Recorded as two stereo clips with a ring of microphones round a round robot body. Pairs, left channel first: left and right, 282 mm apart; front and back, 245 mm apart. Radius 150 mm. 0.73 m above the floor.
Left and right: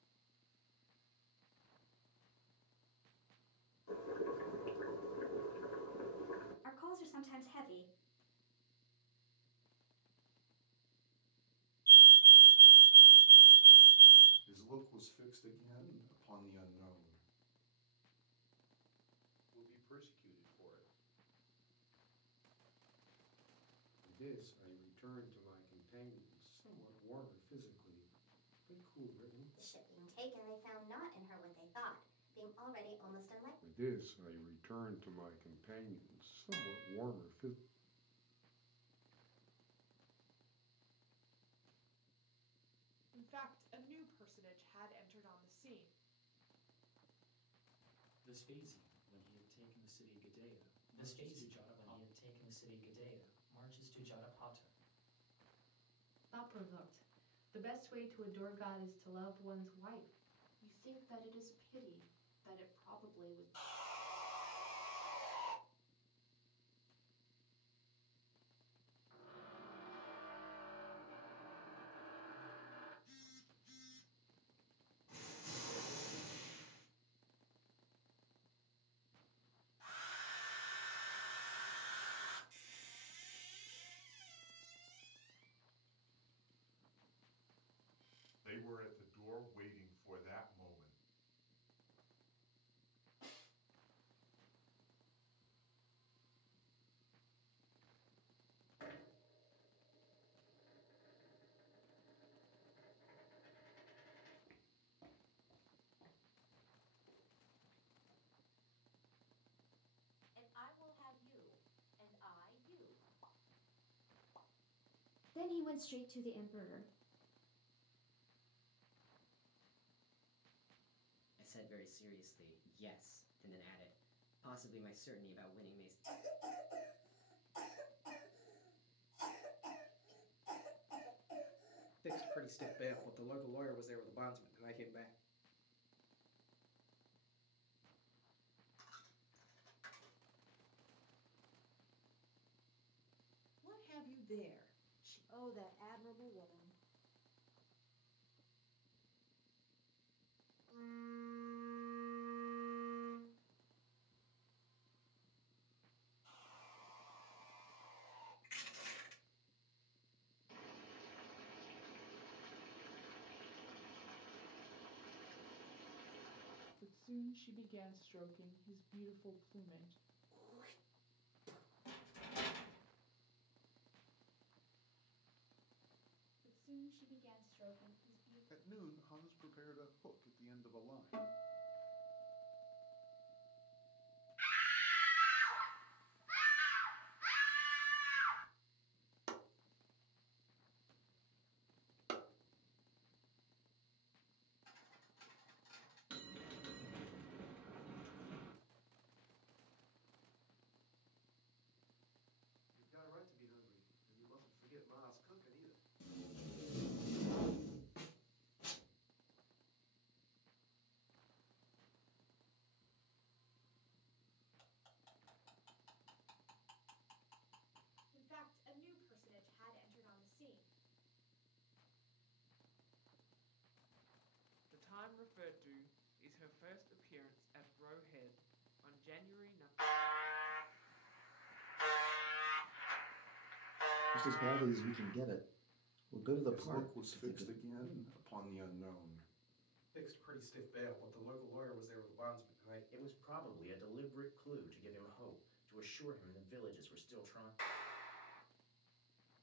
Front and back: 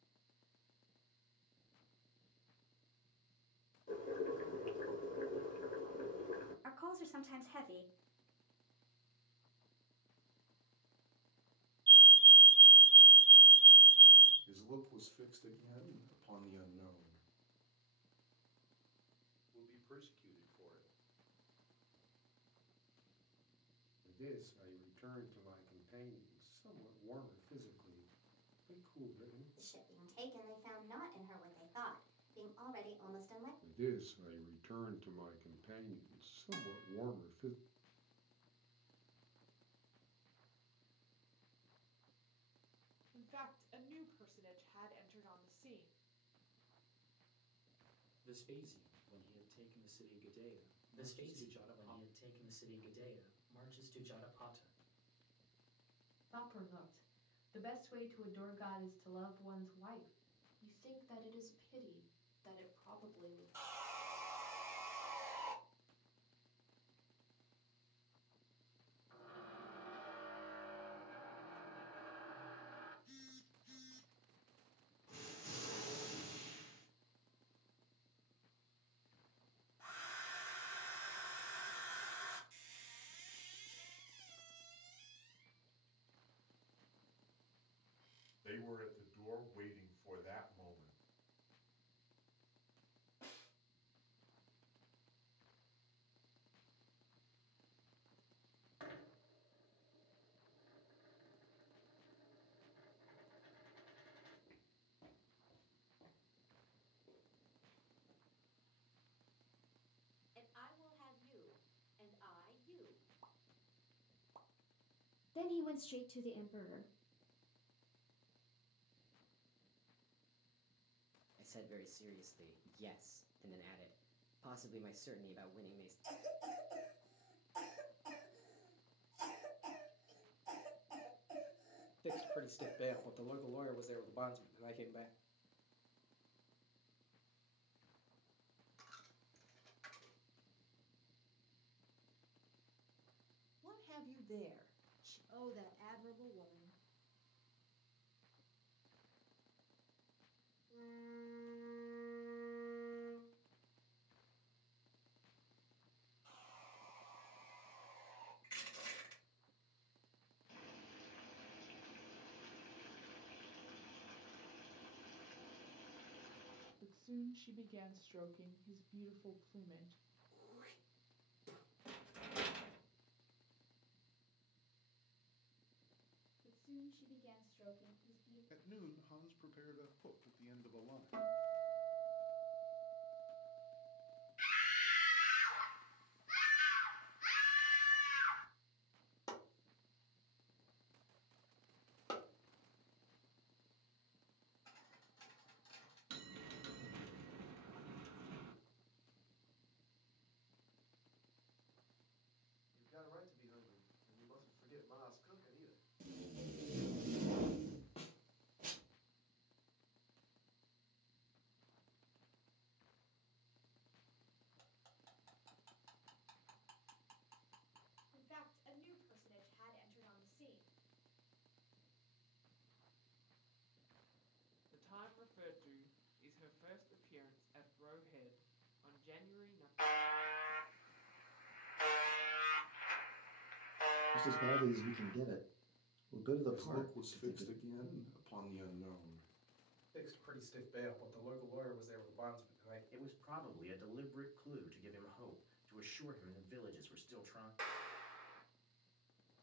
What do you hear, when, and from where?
3.9 s boiling: 60° left, 0.9 m
6.6 s a woman speaking: 100° left, 1.4 m
11.9 s a fire alarm: 160° left, 1.9 m
14.5 s a man speaking: 115° left, 1.8 m
19.5 s a man speaking: 90° left, 1.9 m
24.0 s a man speaking: 105° left, 1.4 m
29.6 s a woman speaking: 105° left, 2.5 m
33.6 s a man speaking: 165° right, 0.6 m
36.5 s a guitar: 155° right, 0.8 m
43.1 s a woman speaking: 140° right, 0.8 m
48.2 s a man speaking: 115° left, 2 m
51.0 s a man speaking: 80° left, 2 m
56.3 s a woman speaking: 75° right, 1.3 m
60.6 s a woman speaking: 70° left, 1.9 m
63.5 s sawing: 100° left, 1.1 m
69.1 s a squeak: 85° left, 1.6 m
73.0 s a phone buzzing: 55° left, 1.5 m
75.1 s an explosion: 80° left, 2.5 m
79.8 s a hair dryer: 80° left, 1.3 m
82.5 s a squeak: 160° right, 0.6 m
88.4 s a man speaking: 65° left, 2.5 m
93.2 s a snare drum: 80° left, 2.0 m
98.8 s a dropped coin: 95° left, 2.5 m
104.5 s footsteps: 75° right, 0.8 m; by 108.2 s 75° left, 2 m
110.3 s a woman speaking: 90° left, 2 m
113.2 s a pop: 140° left, 0.5 m
115.3 s a woman speaking: 35° left, 0.5 m
121.4 s a man speaking: 105° left, 0.5 m
126.0 s a cough: 105° left, 2 m
132.0 s a man speaking: 55° left, 0.6 m
138.8 s a dropped coin: 90° left, 0.8 m
143.6 s a woman speaking: 115° left, 0.7 m
145.3 s a woman speaking: 170° left, 0.6 m
150.7 s a flute: 75° right, 0.6 m
156.2 s sawing: 85° left, 1.7 m
158.4 s crushing: 70° left, 2 m
160.5 s boiling: 45° left, 1.4 m
166.8 s a woman speaking: 135° left, 0.6 m
170.3 s throat clearing: 160° right, 0.9 m
171.8 s a rattle: 95° left, 1.0 m
176.4 s a woman speaking: 40° right, 1.2 m
178.5 s a man speaking: 25° left, 0.5 m
181.1 s a guitar: 135° left, 1.3 m
184.4 s a scream: 10° left, 0.7 m
189.3 s chopping: 65° right, 0.8 m
194.7 s footsteps: 75° left, 2.5 m; by 196.0 s 60° left, 1.3 m
196.1 s a bell: 175° right, 0.6 m
202.7 s a man speaking: 70° left, 1.9 m
206.0 s tape being pulled: 125° left, 0.9 m
208.0 s a snare drum: 55° left, 0.8 m
214.6 s cutlery clinking: 100° left, 1.6 m
218.1 s a woman speaking: 65° left, 1.7 m
224.7 s a woman speaking: 125° right, 0.6 m
229.8 s a buzzer: 50° left, 0.9 m
234.1 s a man speaking: 140° right, 0.6 m
236.5 s a man speaking: 15° left, 0.7 m
239.9 s a man speaking: 75° left, 2.5 m
242.9 s a man speaking: 100° left, 1.6 m
247.6 s a clap: 95° left, 2.5 m